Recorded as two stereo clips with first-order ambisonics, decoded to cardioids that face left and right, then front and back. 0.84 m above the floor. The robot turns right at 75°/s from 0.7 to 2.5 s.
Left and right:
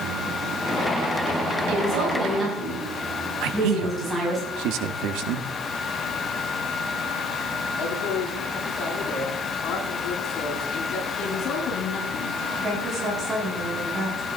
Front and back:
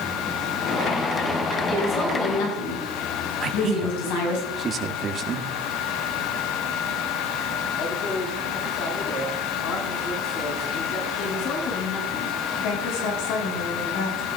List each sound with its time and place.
1.7 s a woman speaking: 75° right, 6 m; by 4.4 s 10° right, 6 m
3.4 s a man speaking: 115° right, 1.6 m
7.8 s a man speaking: 40° left, 9 m
11.2 s a woman speaking: 30° left, 9.5 m
12.6 s a woman speaking: 30° right, 9 m